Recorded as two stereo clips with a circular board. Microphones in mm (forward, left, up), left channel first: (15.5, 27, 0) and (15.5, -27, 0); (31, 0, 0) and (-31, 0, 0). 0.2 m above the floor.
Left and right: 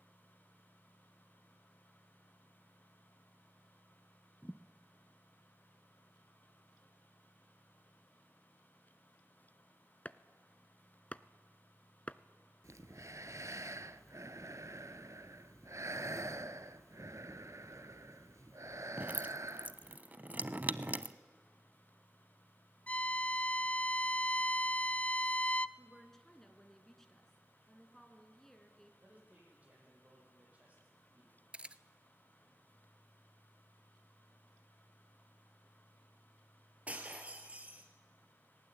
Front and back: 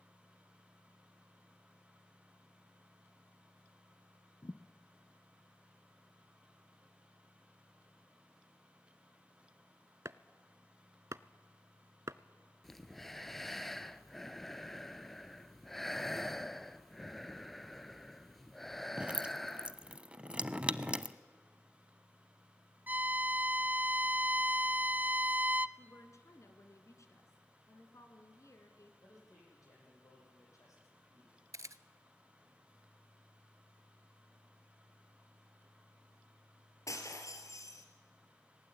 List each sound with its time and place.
4.4 s a thud: 10° left, 1.1 m
10.1 s chopping: 150° left, 0.5 m
12.6 s breathing: 85° right, 0.6 m
19.0 s dripping: 120° right, 0.5 m
22.9 s a violin: 135° left, 0.6 m
25.8 s a woman speaking: 5° left, 2.5 m
29.0 s a man speaking: 30° right, 9.5 m
31.5 s a camera shutter: 160° right, 0.6 m
36.9 s breaking glass: 25° right, 2.5 m